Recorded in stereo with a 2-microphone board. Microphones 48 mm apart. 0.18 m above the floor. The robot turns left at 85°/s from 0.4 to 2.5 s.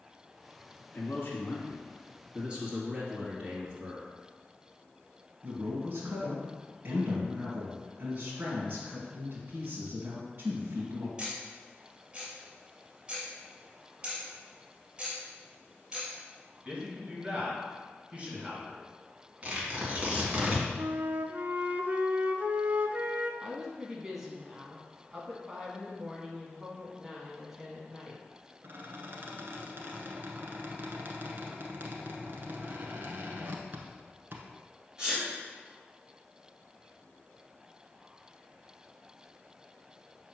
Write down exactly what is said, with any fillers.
And well, she might be. But this was a red letter day with her. The rope was cut up and unraveled, and the strands cut into pieces about two feet long. If you can do that, you should have her. I was pretty busy now, up at five in the morning and home at nine or ten at night.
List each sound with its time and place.
0.9 s a man speaking: 105° left, 1.5 m; by 4.1 s 25° right, 1.5 m
5.4 s a man speaking: 40° right (ahead or behind), 1.8 m
11.2 s ticking: 20° right (ahead or behind), 3 m
16.6 s a man speaking: 25° right (ahead or behind), 3 m
19.4 s tearing paper: 30° right (ahead or behind), 1.8 m
20.8 s a flute: 45° right (ahead or behind), 0.5 m
23.4 s a woman speaking: 10° right (ahead or behind), 1.3 m
28.6 s a squeak: 50° right (ahead or behind), 1.0 m
35.0 s a sneeze: 15° right (ahead or behind), 2.5 m